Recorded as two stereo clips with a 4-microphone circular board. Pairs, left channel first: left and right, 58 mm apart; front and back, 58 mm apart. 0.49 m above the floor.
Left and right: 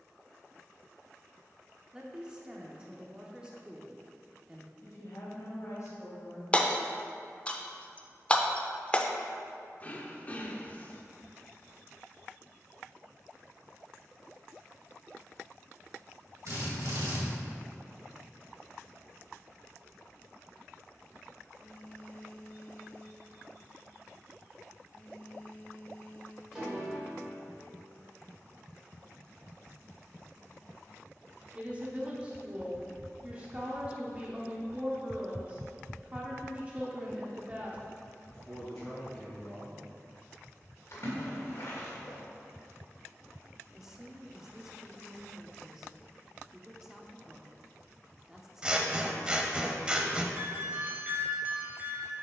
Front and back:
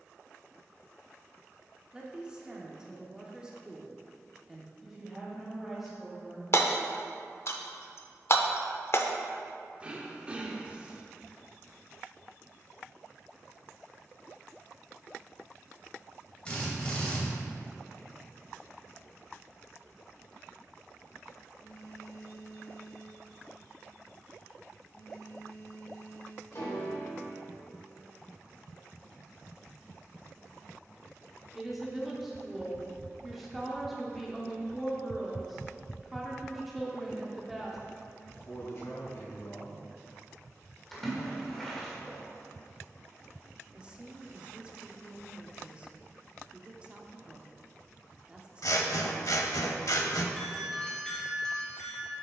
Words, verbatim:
Let these stand until the water is cool, and If you have no rice boiler, it is a village school. Your scholars will be only four girls, cottagers' children at the best. before the trouble came along, the scene is this European military school. He whips out the book. That's the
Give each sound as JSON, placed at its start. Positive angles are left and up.
{"t": 1.9, "sound": "a woman speaking", "azimuth_deg": -135, "distance_m": 0.7}
{"t": 4.8, "sound": "a woman speaking", "azimuth_deg": 95, "distance_m": 1.7}
{"t": 6.5, "sound": "hammering", "azimuth_deg": 25, "distance_m": 0.5}
{"t": 9.8, "sound": "throat clearing", "azimuth_deg": 125, "distance_m": 0.6}
{"t": 16.4, "sound": "a drill", "azimuth_deg": -65, "distance_m": 2.0}
{"t": 21.6, "sound": "a phone buzzing", "azimuth_deg": 25, "distance_m": 1.6}
{"t": 26.5, "sound": "a piano", "azimuth_deg": -15, "distance_m": 2.0}
{"t": 31.6, "sound": "a woman speaking", "azimuth_deg": -95, "distance_m": 0.9}
{"t": 38.3, "sound": "a man speaking", "azimuth_deg": 10, "distance_m": 2.0}
{"t": 40.9, "sound": "a splash", "azimuth_deg": 85, "distance_m": 1.8}
{"t": 43.7, "sound": "a woman speaking", "azimuth_deg": -165, "distance_m": 0.7}
{"t": 48.6, "sound": "scissors", "azimuth_deg": -20, "distance_m": 0.7}
{"t": 50.4, "sound": "a doorbell", "azimuth_deg": -65, "distance_m": 1.6}